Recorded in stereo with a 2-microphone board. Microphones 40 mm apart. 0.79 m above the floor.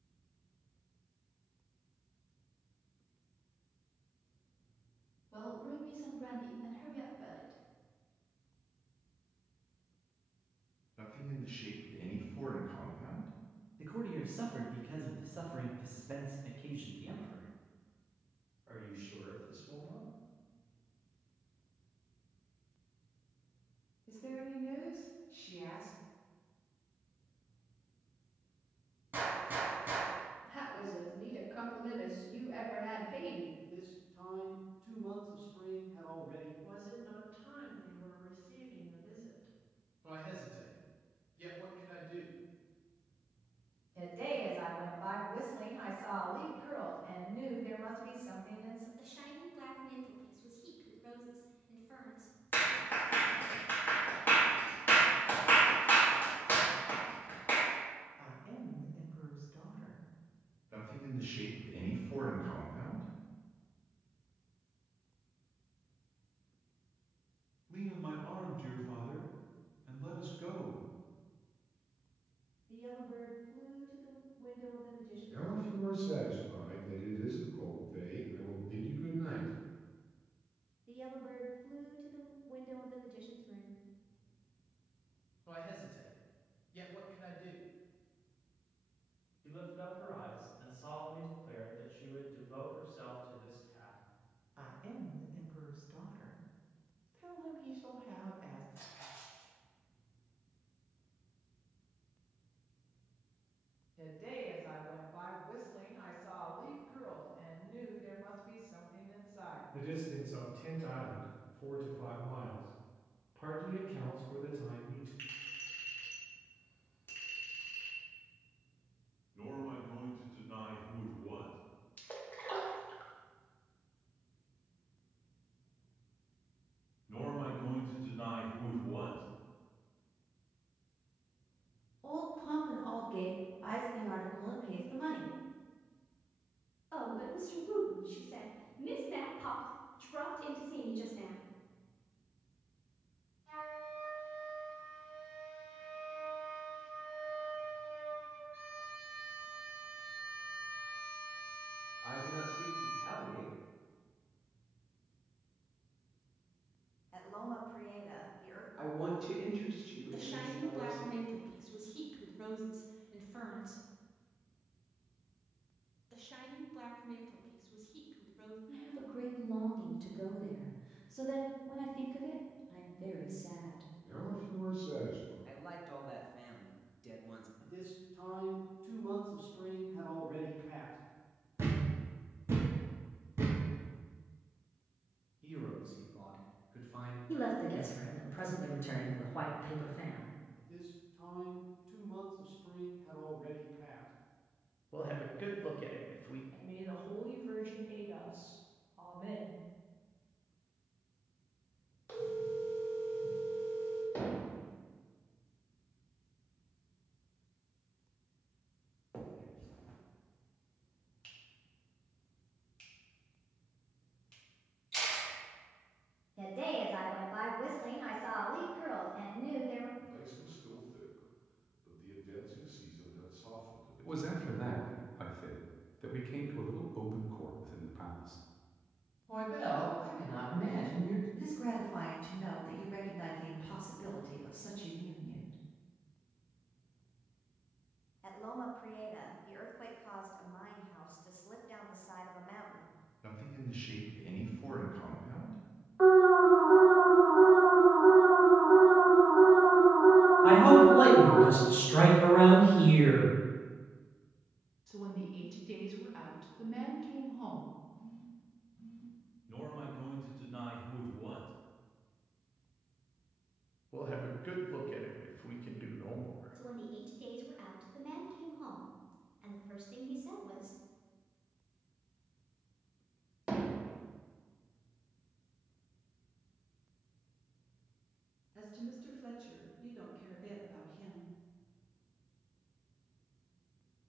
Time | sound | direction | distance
5.3 | a woman speaking | 60° left (ahead or behind) | 1.7 m
11.0 | a man speaking | 25° left (ahead or behind) | 0.7 m
13.8 | a man speaking | 40° right (ahead or behind) | 0.6 m
18.7 | a man speaking | 40° right (ahead or behind) | 1.5 m
24.1 | a woman speaking | 55° left (ahead or behind) | 0.8 m
29.1 | a gunshot | 50° right (ahead or behind) | 0.9 m
30.4 | a woman speaking | 20° right (ahead or behind) | 1.4 m
33.6 | a man speaking | 15° right (ahead or behind) | 1.0 m
36.6 | a woman speaking | 45° right (ahead or behind) | 1.6 m
40.0 | a man speaking | 40° right (ahead or behind) | 0.9 m
44.0 | a woman speaking | 70° right (ahead or behind) | 1.6 m
49.0 | a woman speaking | 10° right (ahead or behind) | 1.1 m
52.5 | a clap | 50° left (ahead or behind) | 1.1 m
58.2 | a woman speaking | 60° right (ahead or behind) | 0.9 m
60.7 | a man speaking | 60° right (ahead or behind) | 1.4 m
67.7 | a man speaking | 35° right (ahead or behind) | 0.9 m
72.7 | a woman speaking | 65° right (ahead or behind) | 1.8 m
75.3 | a man speaking | centre (ahead or behind) | 1.8 m
80.9 | a woman speaking | 25° right (ahead or behind) | 0.6 m
85.5 | a man speaking | 40° left (ahead or behind) | 0.8 m
89.4 | a man speaking | 55° left (ahead or behind) | 1.3 m
94.6 | a woman speaking | 30° right (ahead or behind) | 0.7 m
98.8 | a splash | 70° left (ahead or behind) | 1.2 m
104.0 | a woman speaking | centre (ahead or behind) | 0.6 m
109.7 | a man speaking | 35° right (ahead or behind) | 0.8 m
115.2 | a clink | 55° left (ahead or behind) | 0.7 m
119.3 | a man speaking | 50° right (ahead or behind) | 1.4 m
122.0 | a splash | 40° left (ahead or behind) | 0.5 m
127.1 | a man speaking | 60° left (ahead or behind) | 1.4 m
132.0 | a woman speaking | 25° left (ahead or behind) | 0.8 m
136.9 | a woman speaking | 35° left (ahead or behind) | 1.1 m
143.5 | a flute | centre (ahead or behind) | 1.8 m
148.5 | a violin | 75° right (ahead or behind) | 1.4 m
152.0 | a man speaking | 55° right (ahead or behind) | 0.8 m
157.1 | a woman speaking | 35° left (ahead or behind) | 0.7 m
158.8 | a woman speaking | 5° right (ahead or behind) | 1.3 m
160.1 | a woman speaking | 15° right (ahead or behind) | 0.8 m
166.1 | a woman speaking | centre (ahead or behind) | 0.7 m
168.7 | a woman speaking | centre (ahead or behind) | 1.0 m
174.1 | a man speaking | 20° right (ahead or behind) | 1.1 m
175.4 | a man speaking | 5° left (ahead or behind) | 0.5 m
177.6 | a man speaking | 65° right (ahead or behind) | 1.2 m
181.6 | a thud | 80° right | 0.5 m
185.4 | a man speaking | 25° right (ahead or behind) | 0.7 m
187.3 | a man speaking | 70° left (ahead or behind) | 0.9 m
190.6 | a man speaking | 15° right (ahead or behind) | 0.9 m
194.9 | a man speaking | 40° left (ahead or behind) | 0.6 m
196.5 | a woman speaking | 45° right (ahead or behind) | 0.8 m
202.1 | a phone ringing | 65° left (ahead or behind) | 0.8 m
204.2 | hammering | 50° left (ahead or behind) | 1.0 m
209.1 | a finger snap | 25° left (ahead or behind) | 0.8 m
214.9 | a camera shutter | 10° left (ahead or behind) | 1.6 m
216.4 | a woman speaking | 20° right (ahead or behind) | 0.7 m
220.0 | a man speaking | 20° right (ahead or behind) | 1.4 m
224.0 | a man speaking | 15° left (ahead or behind) | 0.7 m
229.3 | a woman speaking | 30° left (ahead or behind) | 1.4 m
231.4 | a woman speaking | 40° left (ahead or behind) | 0.5 m
238.2 | a woman speaking | 35° left (ahead or behind) | 0.5 m
243.2 | a man speaking | 25° left (ahead or behind) | 0.6 m
246.0 | an alarm | 15° right (ahead or behind) | 0.7 m
250.4 | a man speaking | 50° left (ahead or behind) | 1.1 m
254.9 | a woman speaking | 10° left (ahead or behind) | 0.6 m
257.9 | a phone buzzing | 25° left (ahead or behind) | 1.0 m
259.5 | a man speaking | 5° right (ahead or behind) | 0.8 m
263.9 | a man speaking | 40° left (ahead or behind) | 0.5 m
266.6 | a woman speaking | 25° right (ahead or behind) | 0.8 m
273.5 | hammering | 25° right (ahead or behind) | 0.7 m
278.6 | a woman speaking | 20° right (ahead or behind) | 0.7 m